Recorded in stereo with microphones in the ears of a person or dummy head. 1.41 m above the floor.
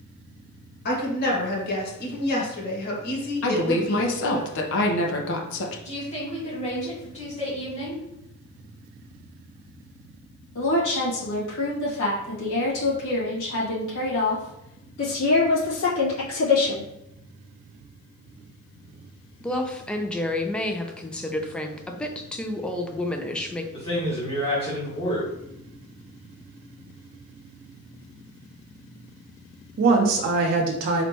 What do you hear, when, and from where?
0.8 s a woman speaking: 50° left (ahead or behind), 1.7 m
3.4 s a woman speaking: 65° left (ahead or behind), 1.0 m
5.8 s a woman speaking: 40° left (ahead or behind), 1.8 m
10.6 s a woman speaking: 75° left (ahead or behind), 2 m
15.0 s a woman speaking: 85° left, 2 m
19.4 s a woman speaking: centre (ahead or behind), 0.5 m
23.7 s a man speaking: 30° left (ahead or behind), 1.6 m
29.8 s a woman speaking: 55° right (ahead or behind), 0.5 m